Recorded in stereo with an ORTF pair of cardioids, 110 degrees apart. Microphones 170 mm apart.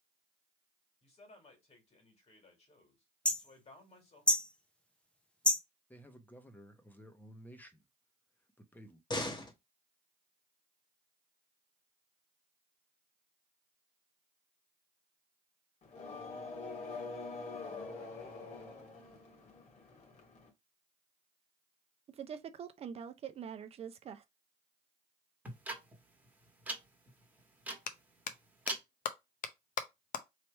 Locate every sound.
1.0 s a man speaking: 40° left, 2 m
3.2 s hammering: 5° left, 0.7 m
5.9 s a man speaking: 10° left, 0.9 m
9.1 s a door slam: 25° left, 1.2 m
15.8 s singing: 45° left, 1.2 m
22.1 s a woman speaking: 40° right, 0.6 m
25.4 s ticking: 10° right, 1.3 m
27.9 s a clap: 55° left, 0.7 m